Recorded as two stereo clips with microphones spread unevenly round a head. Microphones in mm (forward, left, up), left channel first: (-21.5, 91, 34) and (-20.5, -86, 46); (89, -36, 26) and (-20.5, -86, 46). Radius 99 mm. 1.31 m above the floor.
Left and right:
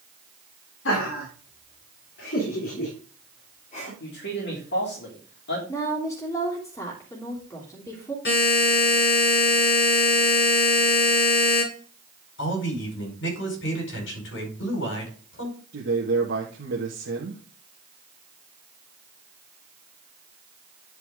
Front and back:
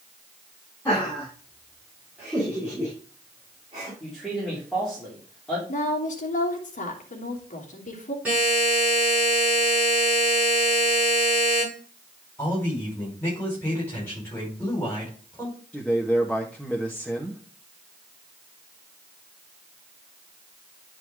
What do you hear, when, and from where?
0.8 s laughter: 105° left, 3.5 m; by 3.9 s 140° left, 3.5 m
4.0 s a man speaking: 110° left, 4 m
5.7 s a woman speaking: 15° left, 3 m
8.2 s a buzzer: 120° left, 6.5 m
12.4 s a man speaking: 105° left, 4.5 m
15.7 s a man speaking: 60° right, 1.7 m